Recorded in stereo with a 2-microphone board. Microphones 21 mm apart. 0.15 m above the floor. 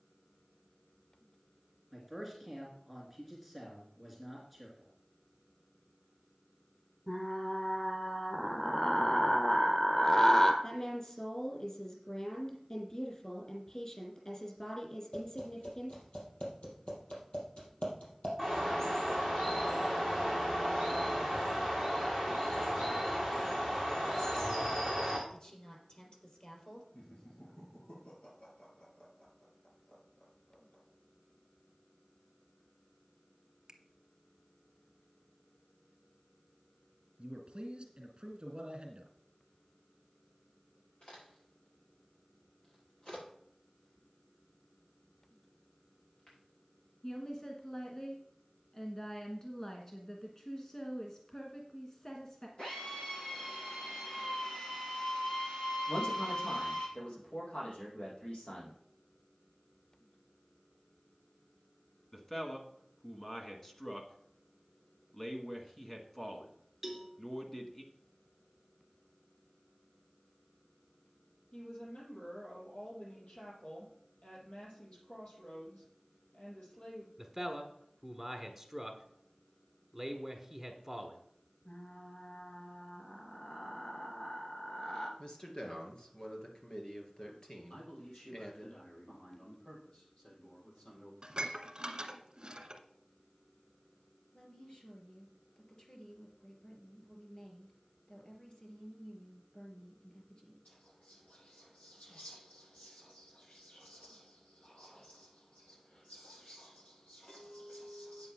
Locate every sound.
1.9 s a man speaking: centre (ahead or behind), 2.5 m
7.1 s frying: 35° left (ahead or behind), 1.6 m
10.6 s a woman speaking: 30° left (ahead or behind), 3.5 m
15.1 s tapping: 60° left (ahead or behind), 4 m
18.4 s a bird: 20° left (ahead or behind), 3 m
25.3 s a woman speaking: 45° left (ahead or behind), 4 m
26.9 s laughter: 60° left (ahead or behind), 3.5 m
33.7 s a finger snap: 35° right (ahead or behind), 1.1 m
37.2 s a man speaking: 50° right (ahead or behind), 2.5 m
41.0 s a crack: 50° left (ahead or behind), 6.5 m
47.0 s a woman speaking: 25° left (ahead or behind), 1.3 m
52.6 s a drill: 60° left (ahead or behind), 7 m
55.9 s a man speaking: 80° left, 5 m
62.1 s a man speaking: 20° left (ahead or behind), 1.6 m
66.8 s a cowbell: 5° right (ahead or behind), 2.5 m
71.5 s a woman speaking: 75° left (ahead or behind), 5.5 m
77.2 s a man speaking: centre (ahead or behind), 1.1 m
81.7 s frying: 60° left (ahead or behind), 2.5 m
85.2 s a man speaking: 40° left (ahead or behind), 2.5 m
87.7 s a man speaking: 65° left (ahead or behind), 6 m
91.2 s dishes clattering: 45° right (ahead or behind), 1.3 m
94.3 s a woman speaking: 40° left (ahead or behind), 3 m
100.7 s whispering: 75° left (ahead or behind), 4.5 m
107.3 s a clink: 60° left (ahead or behind), 6 m